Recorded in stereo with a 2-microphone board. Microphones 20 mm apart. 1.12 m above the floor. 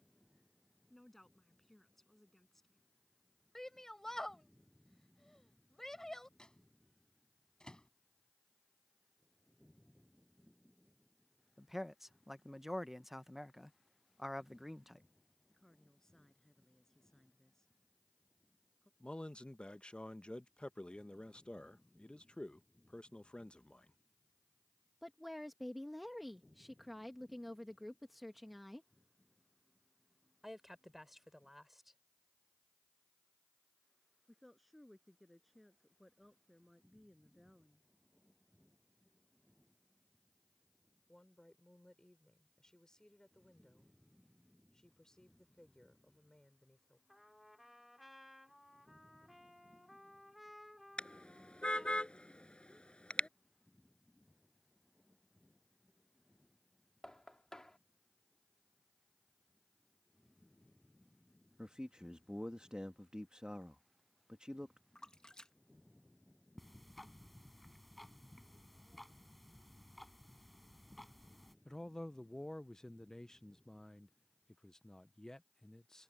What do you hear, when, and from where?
0.9 s a woman speaking: 15° left (ahead or behind)
3.5 s a shout: 25° left (ahead or behind)
6.4 s a microwave: 50° left (ahead or behind)
11.6 s a man speaking: 15° right (ahead or behind)
15.5 s a woman speaking: 30° left (ahead or behind)
19.0 s a man speaking: 80° left
25.0 s a woman speaking: 5° right (ahead or behind)
30.4 s a woman speaking: 10° right (ahead or behind)
34.3 s a woman speaking: centre (ahead or behind)
41.1 s a woman speaking: 40° left (ahead or behind)
47.1 s a trumpet: 5° right (ahead or behind)
51.0 s a car horn: 85° left
57.0 s knocking: 40° left (ahead or behind)
61.6 s a man speaking: 65° right (ahead or behind)
65.0 s a splash: 50° left (ahead or behind)
66.6 s ticking: 5° left (ahead or behind)
71.7 s a man speaking: 30° left (ahead or behind)